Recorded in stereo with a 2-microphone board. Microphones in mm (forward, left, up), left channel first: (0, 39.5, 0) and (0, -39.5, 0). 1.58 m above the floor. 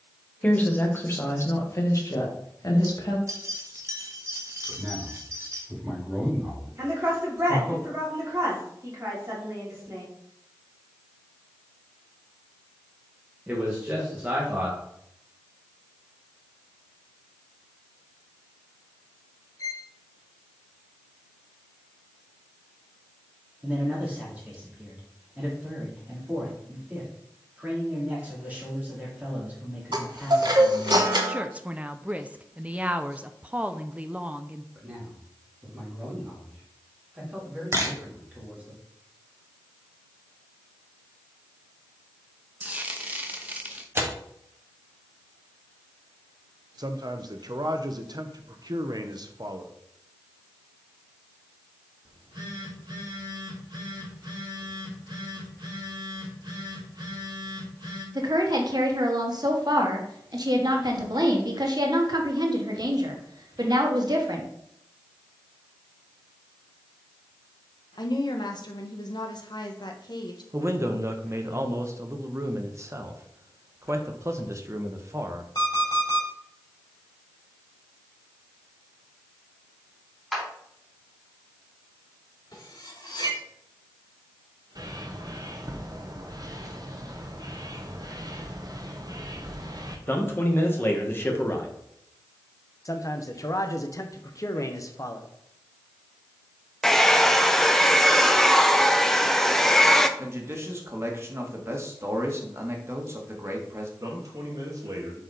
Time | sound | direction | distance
0.4 | a woman speaking | 20° left (ahead or behind) | 1.4 m
3.3 | keys jangling | 40° right (ahead or behind) | 1.4 m
4.7 | a man speaking | 30° right (ahead or behind) | 4 m
6.8 | a woman speaking | 40° right (ahead or behind) | 3.5 m
13.5 | a man speaking | 20° right (ahead or behind) | 1.6 m
19.6 | a violin | 45° left (ahead or behind) | 1.2 m
23.6 | a man speaking | 20° right (ahead or behind) | 3 m
29.9 | a chime | 60° right (ahead or behind) | 1.1 m
31.3 | a woman speaking | 20° right (ahead or behind) | 0.6 m
34.8 | a man speaking | 20° right (ahead or behind) | 3.5 m
37.7 | a camera shutter | 40° right (ahead or behind) | 1.4 m
42.6 | frying | 20° right (ahead or behind) | 0.8 m
44.0 | tearing paper | 30° right (ahead or behind) | 1.1 m
46.8 | a man speaking | 60° right (ahead or behind) | 0.9 m
52.0 | a phone buzzing | 65° right (ahead or behind) | 3 m
58.1 | a woman speaking | 60° right (ahead or behind) | 1.5 m
68.0 | a woman speaking | 65° left (ahead or behind) | 1.2 m
70.5 | a man speaking | 40° right (ahead or behind) | 1.0 m
75.5 | an alarm clock | 55° left (ahead or behind) | 3.5 m
80.3 | a clap | centre (ahead or behind) | 4.5 m
82.5 | cutlery clinking | 60° left (ahead or behind) | 2.5 m
84.8 | a bird | 55° right (ahead or behind) | 1.0 m
90.1 | a man speaking | 30° left (ahead or behind) | 1.6 m
92.8 | a man speaking | 45° left (ahead or behind) | 1.0 m
96.8 | a hair dryer | 5° left (ahead or behind) | 0.5 m
100.2 | a man speaking | 35° right (ahead or behind) | 1.5 m
104.0 | a man speaking | 50° right (ahead or behind) | 2.5 m